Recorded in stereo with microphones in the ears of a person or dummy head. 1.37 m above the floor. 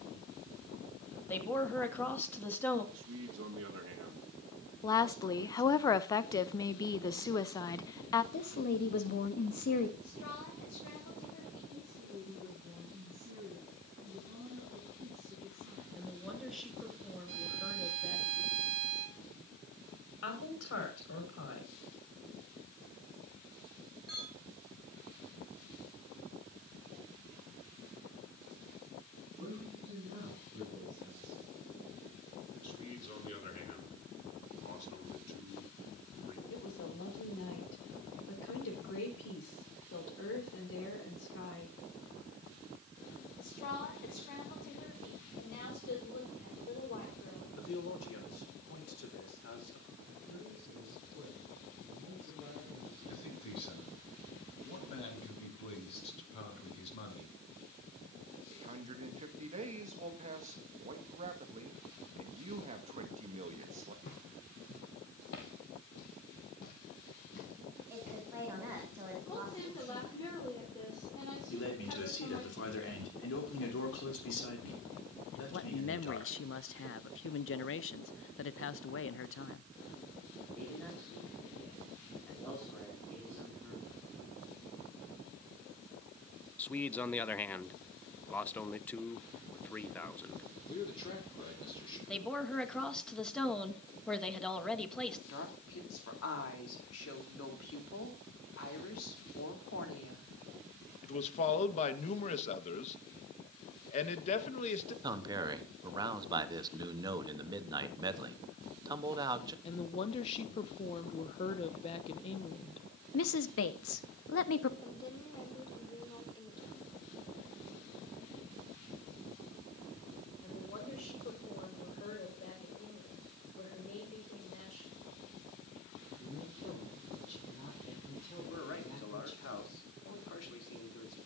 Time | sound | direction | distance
1.3 | a woman speaking | 10° left (ahead or behind) | 1.9 m
2.9 | a man speaking | 80° right | 1.4 m
4.8 | a woman speaking | 25° left (ahead or behind) | 0.6 m
8.3 | a woman speaking | 55° left (ahead or behind) | 1.5 m
10.0 | a woman speaking | 65° left (ahead or behind) | 4 m
11.7 | a woman speaking | 10° right (ahead or behind) | 9.5 m
15.9 | a woman speaking | centre (ahead or behind) | 6 m
17.3 | a violin | 75° right (ahead or behind) | 1.1 m
20.2 | a woman speaking | 90° left | 5 m
24.1 | a clink | centre (ahead or behind) | 9 m
29.4 | a man speaking | 30° right (ahead or behind) | 7.5 m
32.6 | a man speaking | 45° left (ahead or behind) | 9.5 m
36.5 | a woman speaking | 75° left (ahead or behind) | 5 m
43.4 | a woman speaking | 60° left (ahead or behind) | 5 m
47.5 | a man speaking | 90° left | 4 m
50.0 | a man speaking | centre (ahead or behind) | 9.5 m
53.1 | a man speaking | 35° left (ahead or behind) | 7 m
58.5 | a man speaking | 35° right (ahead or behind) | 1.6 m
64.0 | footsteps | 45° left (ahead or behind) | 3 m
67.9 | a woman speaking | 10° right (ahead or behind) | 6 m
69.3 | a woman speaking | 20° left (ahead or behind) | 4 m
71.5 | a man speaking | 80° left | 3 m
75.3 | a man speaking | 60° left (ahead or behind) | 0.5 m
80.5 | a man speaking | 10° left (ahead or behind) | 9 m
86.6 | a man speaking | 10° left (ahead or behind) | 0.6 m
90.7 | a man speaking | 30° left (ahead or behind) | 8 m
92.1 | a woman speaking | 5° left (ahead or behind) | 1.5 m
95.3 | a woman speaking | 85° left | 3 m
101.0 | a man speaking | 40° left (ahead or behind) | 1.3 m
105.0 | a man speaking | 25° right (ahead or behind) | 0.9 m
109.7 | a woman speaking | 30° left (ahead or behind) | 0.6 m
113.1 | a woman speaking | 70° left (ahead or behind) | 1.1 m
114.8 | a woman speaking | 25° left (ahead or behind) | 2.5 m
120.4 | a woman speaking | 45° left (ahead or behind) | 5.5 m
126.2 | a man speaking | 35° left (ahead or behind) | 4 m
128.5 | a man speaking | 80° left | 2.5 m